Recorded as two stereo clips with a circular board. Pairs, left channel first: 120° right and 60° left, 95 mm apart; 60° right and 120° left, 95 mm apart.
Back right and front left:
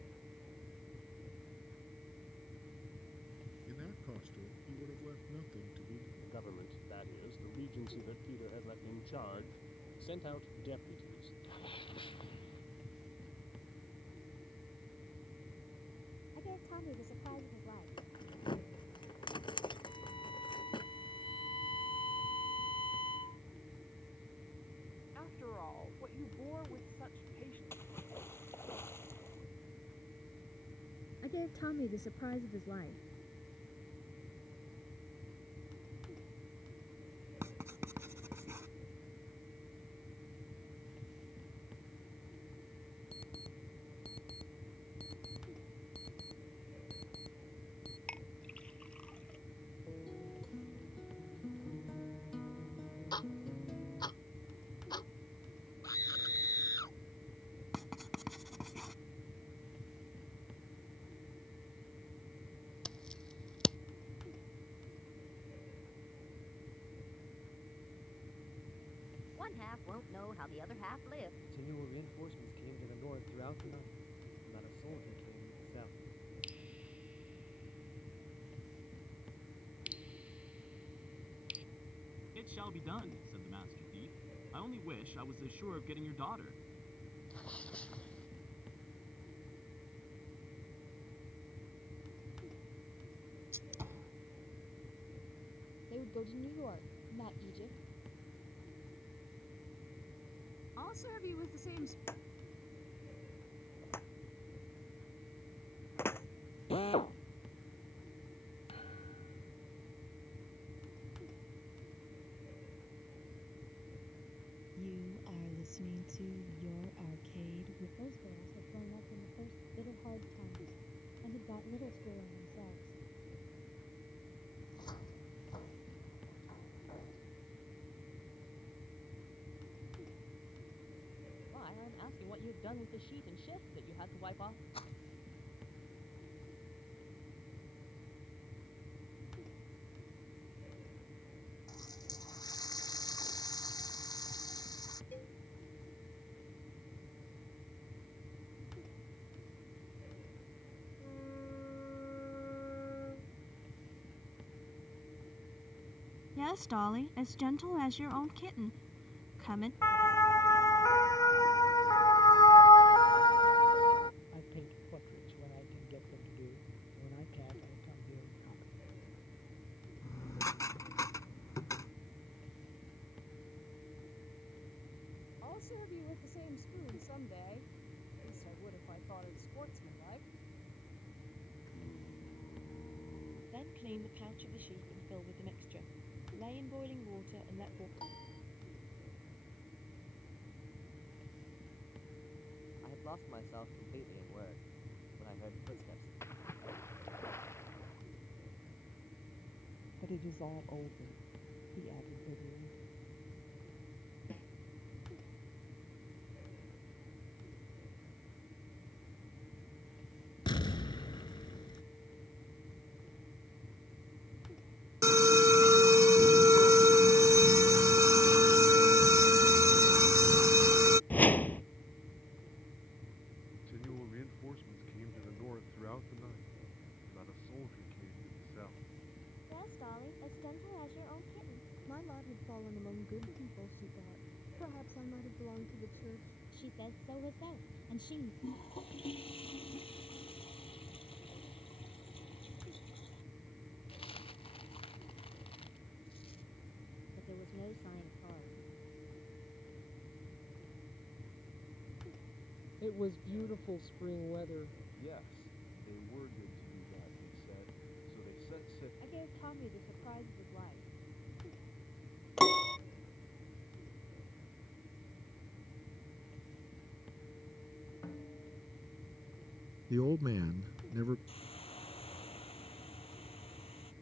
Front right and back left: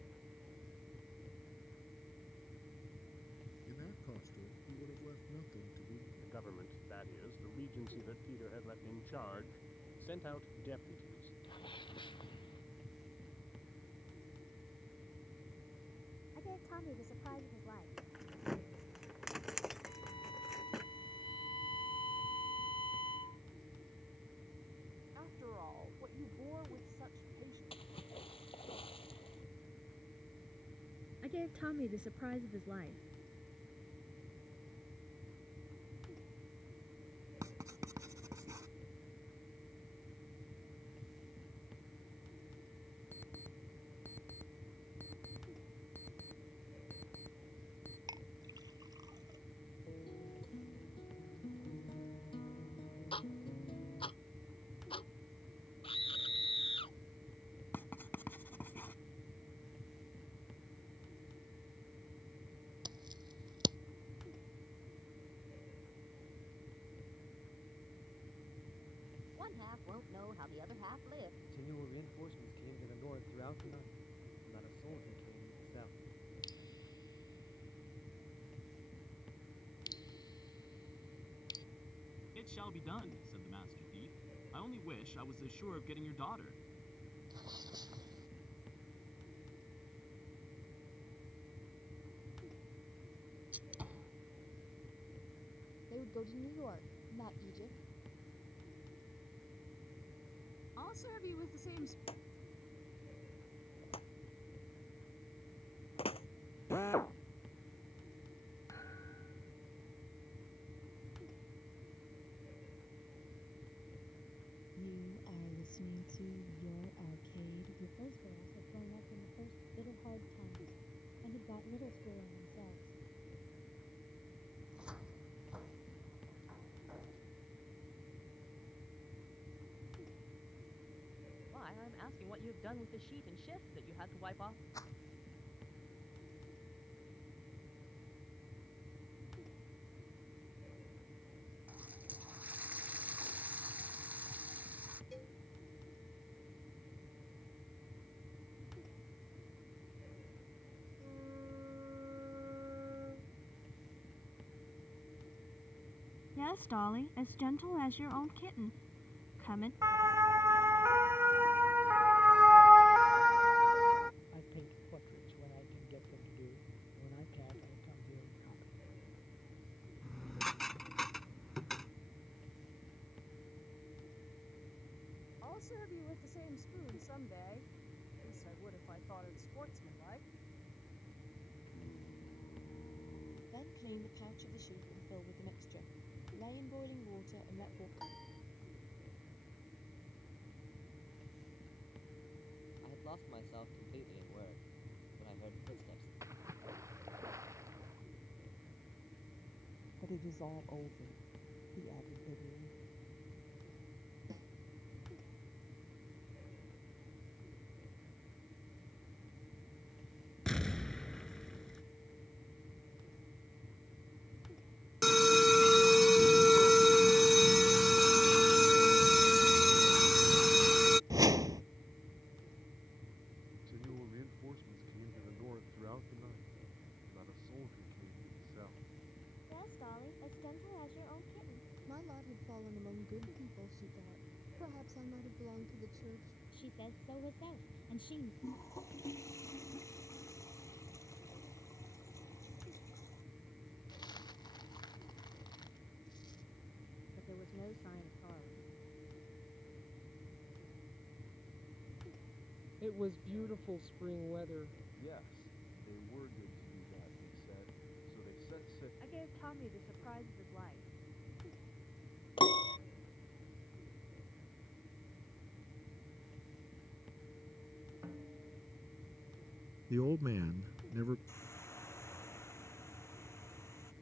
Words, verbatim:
In that costume, he would have left nothing to the... The government, that is, the regency that Peter had left in charge, sent out deputies. I gave Tommy the surprise of his life. After all, what you bore with such patience. I gave Tommy the surprise of his life. One half won't know how the other half lives. Continual reinforcements came to the north throughout the night. Not a soldier came to the south. It shall be done, said the master thief. I only wish I was as sure of getting your daughter. They would go to New York, not Egypt. I'll serve you with the same sp- You are listening to Your Arcade. Those girls had grown up in the first bitter hard times and had got little schooling themselves. Why, I'm asking what you've done with the sheep and ships that you had to wipe off. Yes, Dolly, as gentle as your own kitten. Come in. I paint portraits when I can get them to do. When I can't, I come here and copy. I'll serve you with the same spoon someday. At least I would if I thought it sportsmanlike. Then clean the pouch of the sheep and fill with the mixture. Lay in boiling water and let boil. I had lost myself completely in words when I heard footsteps. But it is all over, he added bitterly. Continual reinforcements came to the north throughout the night. Not a soldier came to the south. Yes, Dolly, as gentle as your own kitten. My lot had fallen among good people, she thought. Perhaps I might have belonged to the church. She says so herself, and she... But there was no sign of Charlie. It was beautiful spring weather. Yes, they were good to do that, they said. So they set sail. I gave Tommy the surprise of his life. The old man never...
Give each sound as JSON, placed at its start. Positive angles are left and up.
{"t": 3.7, "sound": "a man speaking", "azimuth_deg": -20}
{"t": 6.2, "sound": "a man speaking", "azimuth_deg": -130}
{"t": 11.4, "sound": "a sneeze", "azimuth_deg": -95}
{"t": 16.4, "sound": "a woman speaking", "azimuth_deg": -125}
{"t": 18.0, "sound": "keys jangling", "azimuth_deg": -155}
{"t": 19.9, "sound": "a violin", "azimuth_deg": -90}
{"t": 25.1, "sound": "a woman speaking", "azimuth_deg": 170}
{"t": 27.7, "sound": "a splash", "azimuth_deg": -55}
{"t": 31.2, "sound": "a woman speaking", "azimuth_deg": -165}
{"t": 37.4, "sound": "writing", "azimuth_deg": 100}
{"t": 43.1, "sound": "an alarm clock", "azimuth_deg": -130}
{"t": 48.1, "sound": "a clink", "azimuth_deg": 160}
{"t": 49.9, "sound": "a guitar", "azimuth_deg": -35}
{"t": 53.1, "sound": "ticking", "azimuth_deg": -80}
{"t": 55.8, "sound": "a scream", "azimuth_deg": -70}
{"t": 57.7, "sound": "writing", "azimuth_deg": -30}
{"t": 62.9, "sound": "scissors", "azimuth_deg": 160}
{"t": 69.4, "sound": "a woman speaking", "azimuth_deg": 160}
{"t": 71.4, "sound": "a man speaking", "azimuth_deg": -95}
{"t": 76.4, "sound": "dripping", "azimuth_deg": -15}
{"t": 82.3, "sound": "a man speaking", "azimuth_deg": 5}
{"t": 87.3, "sound": "a sneeze", "azimuth_deg": 165}
{"t": 93.5, "sound": "a gunshot", "azimuth_deg": 65}
{"t": 95.9, "sound": "a woman speaking", "azimuth_deg": -110}
{"t": 100.8, "sound": "a woman speaking", "azimuth_deg": -85}
{"t": 102.1, "sound": "a drawer", "azimuth_deg": -55}
{"t": 106.7, "sound": "a drill", "azimuth_deg": -125}
{"t": 108.7, "sound": "a thud", "azimuth_deg": -120}
{"t": 114.8, "sound": "a woman speaking", "azimuth_deg": -25}
{"t": 118.0, "sound": "a woman speaking", "azimuth_deg": -85}
{"t": 124.6, "sound": "a cupboard door", "azimuth_deg": -160}
{"t": 131.5, "sound": "a man speaking", "azimuth_deg": -145}
{"t": 134.7, "sound": "a rattle", "azimuth_deg": -115}
{"t": 141.7, "sound": "a running tap", "azimuth_deg": -165}
{"t": 145.1, "sound": "a cowbell", "azimuth_deg": -145}
{"t": 151.0, "sound": "a flute", "azimuth_deg": 175}
{"t": 156.4, "sound": "a woman speaking", "azimuth_deg": -25}
{"t": 159.8, "sound": "a siren", "azimuth_deg": 175}
{"t": 164.3, "sound": "a man speaking", "azimuth_deg": -95}
{"t": 170.0, "sound": "dishes clattering", "azimuth_deg": -145}
{"t": 175.4, "sound": "a woman speaking", "azimuth_deg": -120}
{"t": 181.7, "sound": "singing", "azimuth_deg": -75}
{"t": 183.5, "sound": "a woman speaking", "azimuth_deg": -15}
{"t": 188.0, "sound": "a piano", "azimuth_deg": -145}
{"t": 192.8, "sound": "a man speaking", "azimuth_deg": -55}
{"t": 196.2, "sound": "a splash", "azimuth_deg": 180}
{"t": 200.0, "sound": "a woman speaking", "azimuth_deg": -110}
{"t": 204.3, "sound": "a snare drum", "azimuth_deg": 170}
{"t": 210.5, "sound": "an explosion", "azimuth_deg": -145}
{"t": 215.0, "sound": "an alarm", "azimuth_deg": 30}
{"t": 221.1, "sound": "a whoosh", "azimuth_deg": 170}
{"t": 223.5, "sound": "a man speaking", "azimuth_deg": 165}
{"t": 229.5, "sound": "a woman speaking", "azimuth_deg": -90}
{"t": 231.9, "sound": "a woman speaking", "azimuth_deg": 170}
{"t": 236.5, "sound": "a woman speaking", "azimuth_deg": -85}
{"t": 238.4, "sound": "a toilet flushing", "azimuth_deg": -115}
{"t": 243.9, "sound": "a dropped coin", "azimuth_deg": -105}
{"t": 247.2, "sound": "a woman speaking", "azimuth_deg": -110}
{"t": 252.8, "sound": "a woman speaking", "azimuth_deg": -160}
{"t": 254.9, "sound": "a man speaking", "azimuth_deg": -100}
{"t": 259.0, "sound": "a woman speaking", "azimuth_deg": -140}
{"t": 262.4, "sound": "a piano", "azimuth_deg": -35}
{"t": 268.0, "sound": "a snare drum", "azimuth_deg": 180}
{"t": 269.9, "sound": "a man speaking", "azimuth_deg": 80}
{"t": 271.3, "sound": "a hiss", "azimuth_deg": -120}